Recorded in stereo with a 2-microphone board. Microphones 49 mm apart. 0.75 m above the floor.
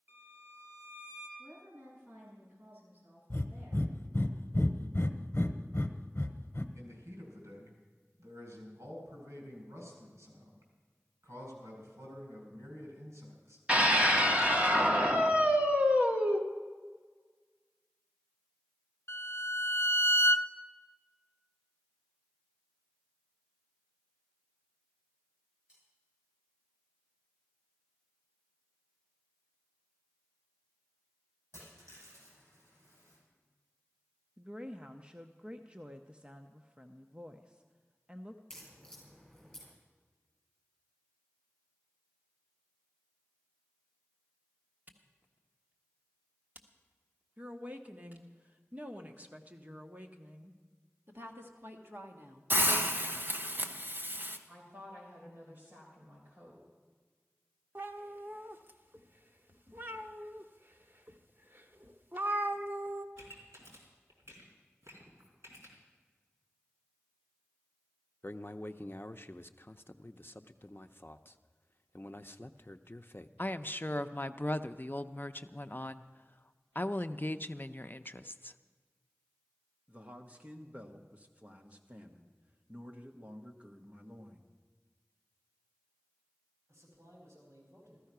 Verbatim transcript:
Wherever man finds and calls himself, there. In the heat of the day, there is an all-pervading rustling sound caused by the fluttering of myriad insects. The greyhound showed great joy at the sound of a friendly voice, and looked... Your awakening. No one expected your awakening. The path is quite dry now. I thought I had another sack in my coat. During my waking hours, she was constantly the subject of my thoughts, and when I slept, her dear face. I am sure of my brother, the old merchant went on. I will engage him in your interests. The hog-skinned bellow was flat as famine, nor did it longer gird my loin. The supply was only voted.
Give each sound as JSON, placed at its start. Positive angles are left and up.
{"t": 0.1, "sound": "a violin", "side_deg": -55, "distance_m": 2.5}
{"t": 1.4, "sound": "a woman speaking", "side_deg": -45, "distance_m": 8.5}
{"t": 3.3, "sound": "breathing", "side_deg": 50, "distance_m": 0.9}
{"t": 6.8, "sound": "a man speaking", "side_deg": -80, "distance_m": 5.0}
{"t": 13.7, "sound": "a scream", "side_deg": -30, "distance_m": 1.6}
{"t": 19.1, "sound": "a violin", "side_deg": 65, "distance_m": 0.7}
{"t": 25.7, "sound": "cutlery clinking", "side_deg": -20, "distance_m": 8.5}
{"t": 31.5, "sound": "a dropped coin", "side_deg": -80, "distance_m": 10.0}
{"t": 34.4, "sound": "a woman speaking", "side_deg": -25, "distance_m": 0.6}
{"t": 38.5, "sound": "a crack", "side_deg": 10, "distance_m": 6.0}
{"t": 44.9, "sound": "a camera shutter", "side_deg": -40, "distance_m": 1.3}
{"t": 47.4, "sound": "a woman speaking", "side_deg": -35, "distance_m": 1.1}
{"t": 51.1, "sound": "a woman speaking", "side_deg": -50, "distance_m": 1.7}
{"t": 52.5, "sound": "a hiss", "side_deg": -45, "distance_m": 1.2}
{"t": 54.5, "sound": "a woman speaking", "side_deg": -40, "distance_m": 3.5}
{"t": 57.8, "sound": "a cat meowing", "side_deg": -45, "distance_m": 0.9}
{"t": 63.1, "sound": "a pop", "side_deg": -70, "distance_m": 3.5}
{"t": 68.2, "sound": "a man speaking", "side_deg": 45, "distance_m": 0.6}
{"t": 73.4, "sound": "a woman speaking", "side_deg": 40, "distance_m": 0.5}
{"t": 79.9, "sound": "a man speaking", "side_deg": -30, "distance_m": 1.4}
{"t": 86.7, "sound": "a man speaking", "side_deg": -75, "distance_m": 4.5}